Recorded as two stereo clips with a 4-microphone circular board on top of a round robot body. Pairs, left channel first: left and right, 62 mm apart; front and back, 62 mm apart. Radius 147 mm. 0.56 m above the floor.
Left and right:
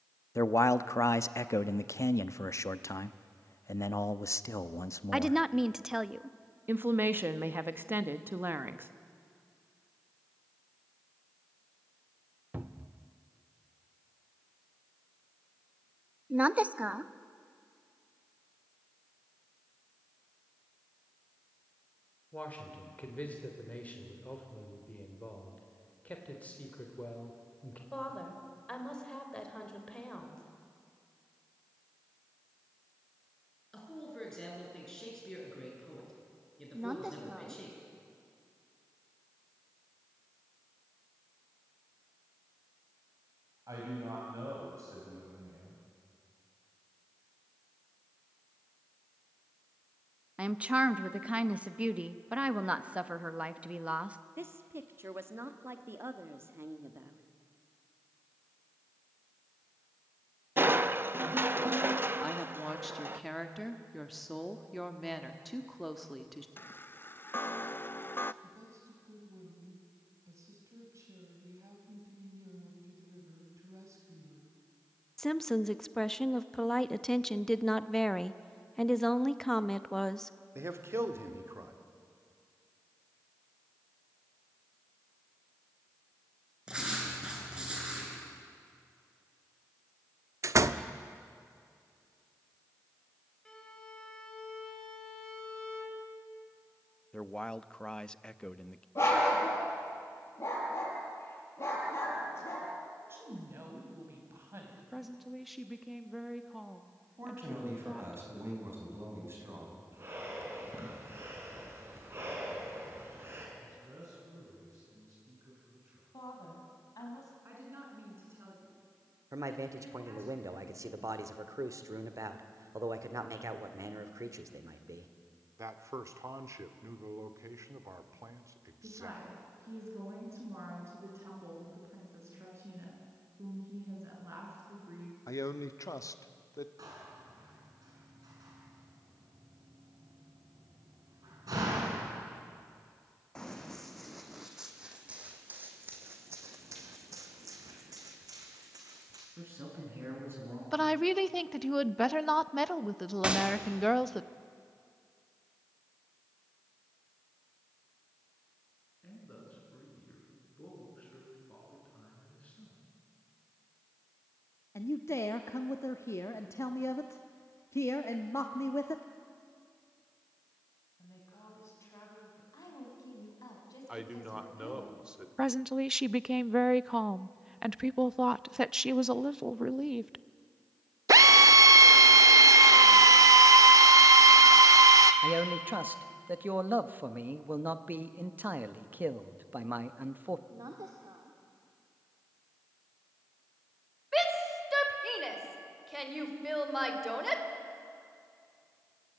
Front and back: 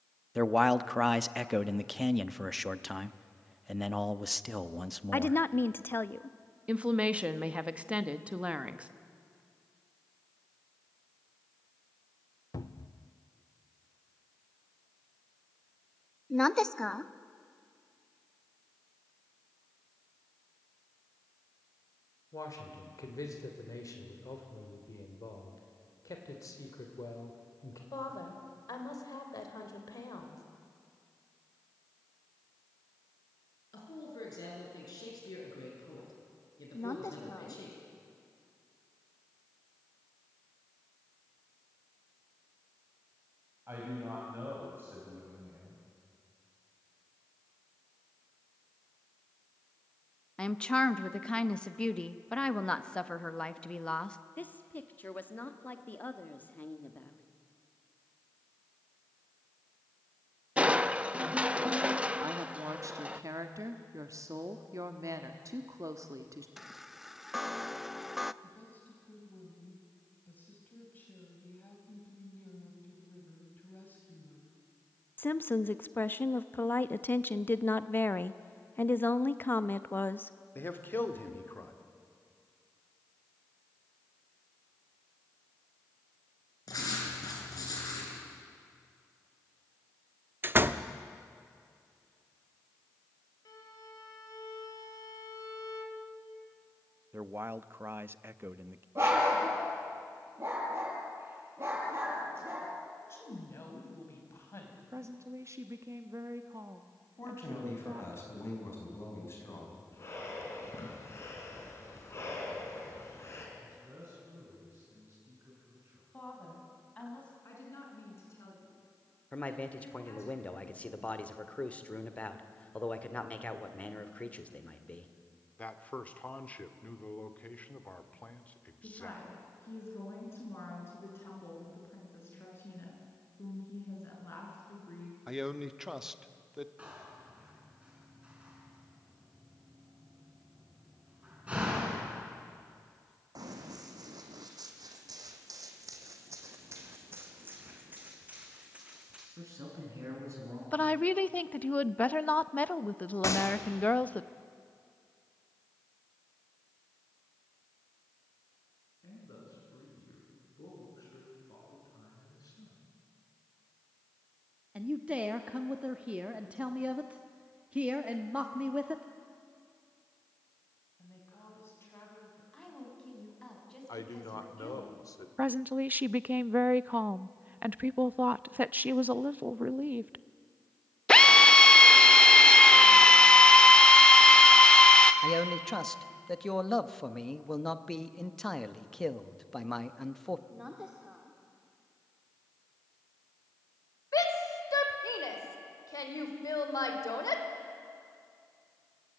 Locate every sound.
0.3 s a man speaking: 95° left, 0.9 m
5.1 s a woman speaking: 15° right, 0.8 m
6.7 s a woman speaking: 120° right, 1.1 m
12.5 s a cupboard door: 30° right, 0.7 m
16.3 s a woman speaking: 65° right, 0.9 m
22.3 s a man speaking: 25° left, 3 m
27.9 s a woman speaking: 15° left, 3.5 m
33.7 s a man speaking: 10° left, 8 m
36.7 s a woman speaking: 15° right, 1.5 m
43.7 s a man speaking: 125° right, 4.5 m
50.4 s a woman speaking: 50° right, 1.1 m
54.4 s a woman speaking: 55° right, 1.6 m
60.6 s crushing: 120° right, 0.9 m
62.2 s a woman speaking: straight behind, 1.4 m
66.6 s a chime: 100° left, 0.9 m
68.4 s a woman speaking: 55° right, 4 m
75.2 s a woman speaking: 10° left, 1.0 m
80.5 s a man speaking: 50° right, 1.9 m
86.7 s writing: 15° right, 7 m
90.4 s a door slam: 125° right, 0.9 m
93.5 s a violin: 15° left, 4.5 m
97.1 s a man speaking: 160° left, 0.9 m
99.0 s a dog barking: 135° left, 8 m
103.0 s a woman speaking: 45° right, 5.5 m
104.9 s a woman speaking: straight behind, 1.2 m
107.2 s a man speaking: 45° right, 6 m
109.9 s breathing: 40° right, 5 m
113.6 s a man speaking: 125° right, 8 m
116.1 s a woman speaking: 70° left, 5.5 m
117.5 s a woman speaking: 40° right, 6.5 m
119.3 s a man speaking: 65° right, 1.9 m
125.6 s a man speaking: 65° right, 1.8 m
128.8 s a woman speaking: 50° right, 7.5 m
135.3 s a man speaking: 100° left, 1.3 m
136.8 s a door slam: 105° right, 6 m
143.3 s running footsteps: 165° left, 2.5 m; by 149.3 s 105° right, 3.5 m
149.4 s a man speaking: 140° right, 7.5 m
150.7 s a woman speaking: 10° left, 0.8 m
153.2 s a gunshot: 20° right, 2 m
159.0 s a man speaking: 20° left, 8 m
164.8 s a man speaking: 115° left, 1.2 m
171.0 s a woman speaking: 50° left, 6.5 m
172.5 s a woman speaking: 80° left, 6 m
173.9 s a man speaking: 15° right, 1.9 m
175.4 s a woman speaking: 165° right, 0.7 m
181.1 s a drill: 70° right, 1.5 m
185.2 s a man speaking: 75° right, 1.2 m
190.5 s a woman speaking: 100° right, 1.9 m
194.1 s a shout: 5° right, 3.5 m